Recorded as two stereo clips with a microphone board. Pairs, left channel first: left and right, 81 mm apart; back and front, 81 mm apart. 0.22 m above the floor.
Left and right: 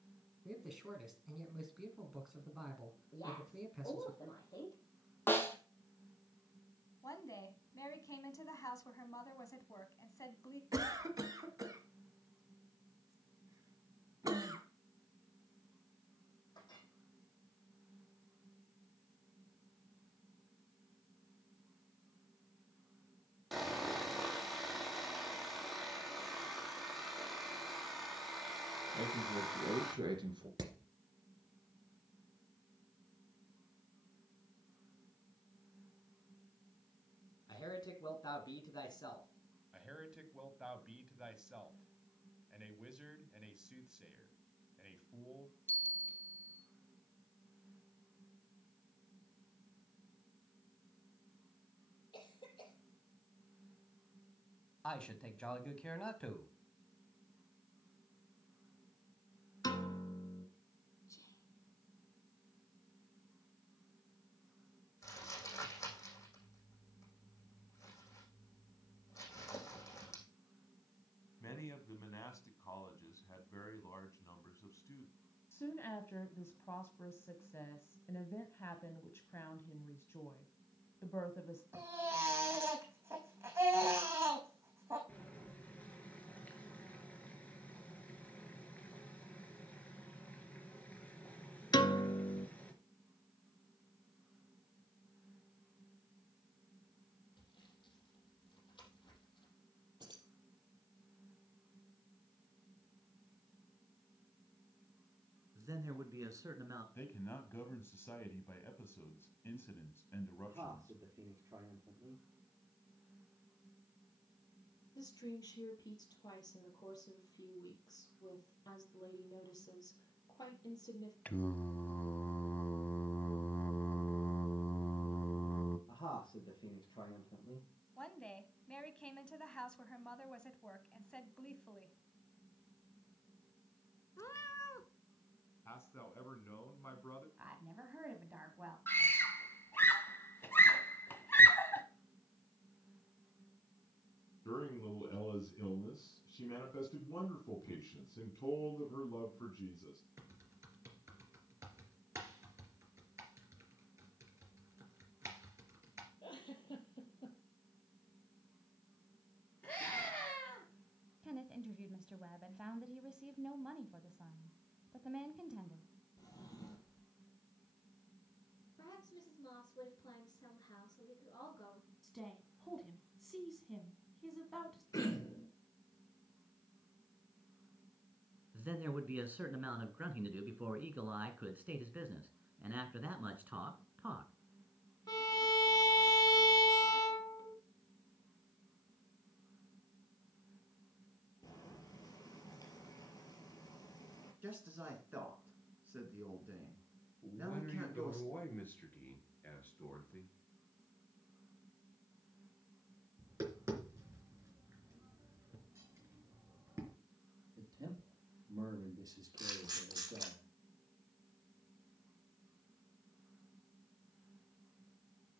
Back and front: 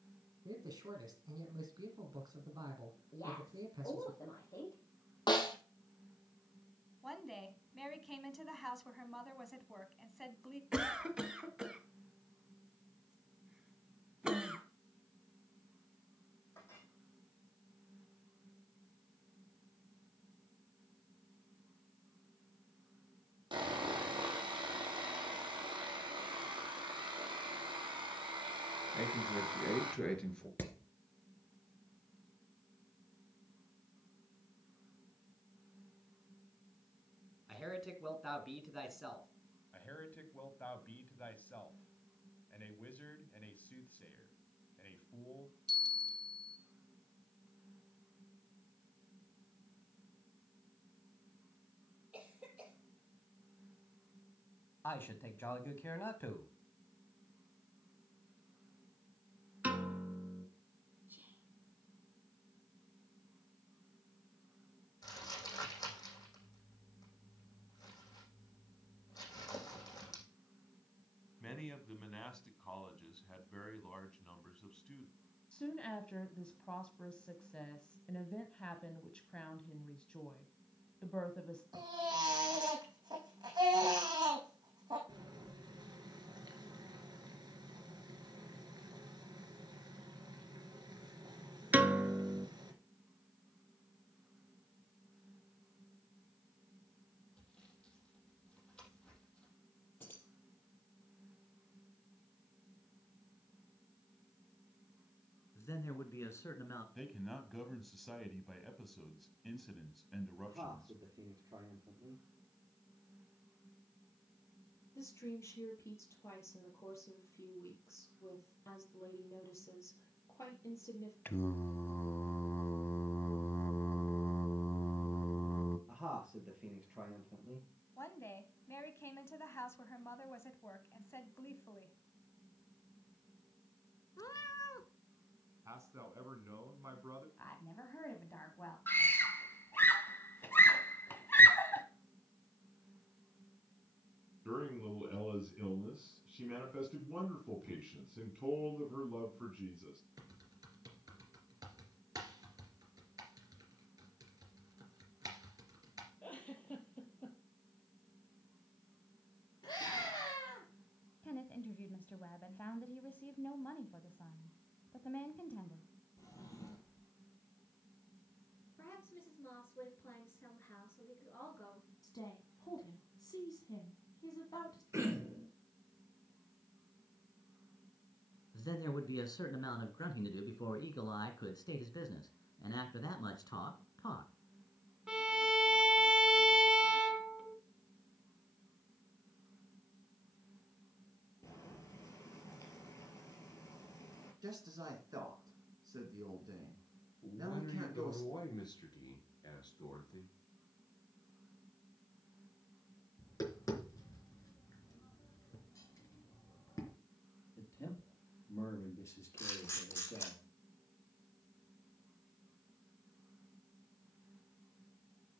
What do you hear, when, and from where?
0.5 s a man speaking: 5° right, 2.5 m
3.1 s a woman speaking: 130° left, 5.5 m
5.3 s a snare drum: 155° left, 1.8 m
7.0 s a woman speaking: 90° left, 1.4 m
10.7 s a cough: 80° right, 2.0 m
16.6 s a clink: 120° left, 5.5 m
23.5 s sawing: straight ahead, 3 m
28.9 s a man speaking: 105° right, 3.5 m
30.6 s hammering: 115° right, 2 m
37.5 s a man speaking: 85° left, 3 m
39.7 s a man speaking: 155° right, 1.5 m
45.7 s a bell: 25° left, 2.5 m
52.1 s a cough: 75° left, 6 m
54.8 s a man speaking: 155° left, 1.6 m
59.6 s a piano: 65° left, 1.9 m
61.1 s whispering: 60° left, 1.6 m
65.0 s crumpling: 140° left, 6 m
71.4 s a man speaking: 100° left, 1.7 m
75.5 s a woman speaking: 110° left, 1.1 m
81.7 s a baby crying: 30° right, 4.5 m
85.1 s boiling: 20° left, 2.5 m
91.7 s a piano: 70° left, 0.8 m
97.4 s sawing: 100° left, 5 m
100.0 s keys jangling: 115° right, 4.5 m
105.5 s a man speaking: 130° right, 2 m
107.0 s a man speaking: 90° left, 1.5 m
110.4 s a man speaking: 40° right, 4.5 m
115.0 s a woman speaking: 125° left, 5 m
121.2 s singing: 140° left, 0.8 m
125.9 s a man speaking: 80° left, 5 m
128.0 s a woman speaking: 160° left, 1.2 m
134.2 s a cat meowing: 140° left, 1.0 m
135.7 s a man speaking: 40° left, 2.5 m
137.4 s a woman speaking: 145° right, 1.4 m
138.9 s a scream: 135° left, 1.4 m
144.4 s a man speaking: 75° left, 2.5 m
150.2 s typing on a keyboard: 35° right, 3 m
156.2 s a giggle: 105° left, 2 m
159.6 s a scream: 150° left, 4.5 m
161.2 s a woman speaking: 155° right, 1.0 m
166.2 s a drawer: 130° left, 3 m
168.8 s a woman speaking: 120° left, 4.5 m
172.0 s a woman speaking: straight behind, 1.8 m
174.9 s throat clearing: 50° left, 4 m
178.5 s a man speaking: 155° right, 1.9 m
185.1 s a violin: 75° left, 1.4 m
191.4 s boiling: 130° left, 3.5 m
194.4 s a man speaking: 25° right, 3.5 m
197.2 s a man speaking: 155° left, 4 m
203.2 s tapping: 140° right, 4 m
207.6 s a man speaking: 125° right, 4.5 m
209.4 s a camera shutter: 125° right, 5 m